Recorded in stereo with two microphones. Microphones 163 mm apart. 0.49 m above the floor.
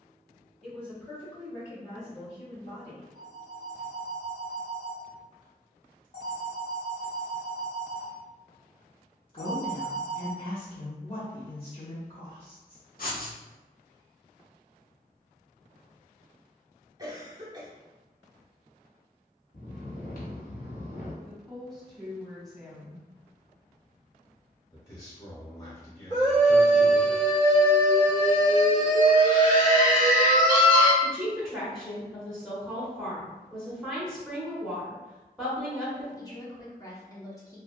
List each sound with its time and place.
0.6 s a woman speaking: 5° left (ahead or behind), 1.2 m; by 3.0 s 50° left (ahead or behind), 1.3 m
3.1 s a phone ringing: 60° left (ahead or behind), 1.5 m
9.3 s a woman speaking: 35° left (ahead or behind), 0.8 m
13.0 s writing: 65° left (ahead or behind), 0.8 m
17.0 s a cough: 25° right (ahead or behind), 0.8 m
19.5 s snoring: 65° left (ahead or behind), 1.2 m
21.2 s a woman speaking: centre (ahead or behind), 1.1 m
24.7 s a man speaking: 20° left (ahead or behind), 1.5 m
26.1 s a scream: 30° left (ahead or behind), 1.5 m
31.0 s a woman speaking: 5° left (ahead or behind), 0.9 m
36.2 s a woman speaking: 20° left (ahead or behind), 0.9 m